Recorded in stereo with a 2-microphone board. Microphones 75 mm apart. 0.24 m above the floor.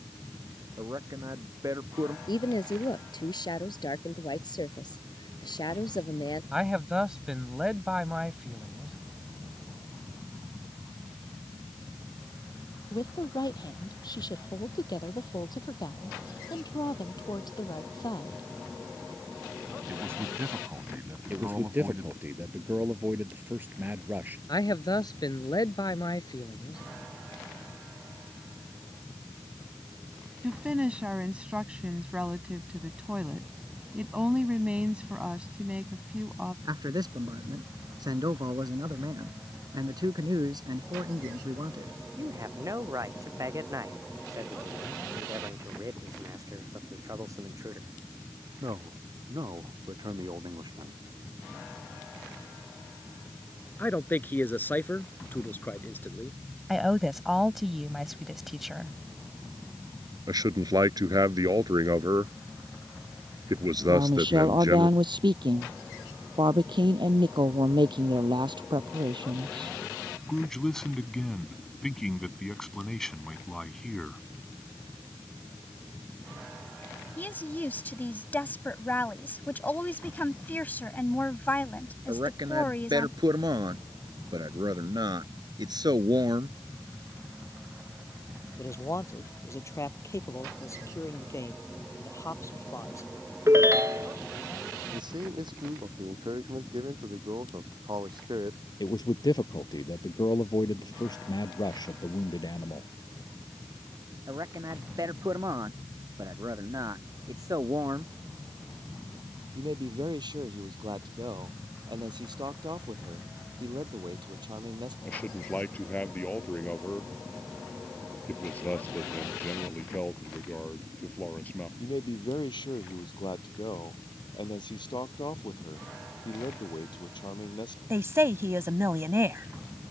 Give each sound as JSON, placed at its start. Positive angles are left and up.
{"t": 0.8, "sound": "a man speaking", "side_deg": -50}
{"t": 2.3, "sound": "a woman speaking", "side_deg": 70}
{"t": 6.5, "sound": "a man speaking", "side_deg": -10}
{"t": 12.9, "sound": "a woman speaking", "side_deg": 60}
{"t": 19.9, "sound": "a man speaking", "side_deg": -30}
{"t": 21.3, "sound": "a man speaking", "side_deg": -25}
{"t": 24.5, "sound": "a man speaking", "side_deg": 60}
{"t": 30.4, "sound": "a woman speaking", "side_deg": -15}
{"t": 36.6, "sound": "a man speaking", "side_deg": -65}
{"t": 42.2, "sound": "a man speaking", "side_deg": -45}
{"t": 48.6, "sound": "a man speaking", "side_deg": -65}
{"t": 53.8, "sound": "a man speaking", "side_deg": 25}
{"t": 56.7, "sound": "a woman speaking", "side_deg": 0}
{"t": 60.3, "sound": "a man speaking", "side_deg": -55}
{"t": 63.9, "sound": "a woman speaking", "side_deg": -80}
{"t": 70.3, "sound": "a man speaking", "side_deg": 5}
{"t": 77.2, "sound": "a woman speaking", "side_deg": 25}
{"t": 82.1, "sound": "a man speaking", "side_deg": -65}
{"t": 88.6, "sound": "a man speaking", "side_deg": 40}
{"t": 93.5, "sound": "a ringtone", "side_deg": -40}
{"t": 94.9, "sound": "a man speaking", "side_deg": -75}
{"t": 98.8, "sound": "a man speaking", "side_deg": 65}
{"t": 104.3, "sound": "a man speaking", "side_deg": -50}
{"t": 109.5, "sound": "a man speaking", "side_deg": -70}
{"t": 115.0, "sound": "a man speaking", "side_deg": 20}
{"t": 121.8, "sound": "a man speaking", "side_deg": 80}
{"t": 127.9, "sound": "a woman speaking", "side_deg": -35}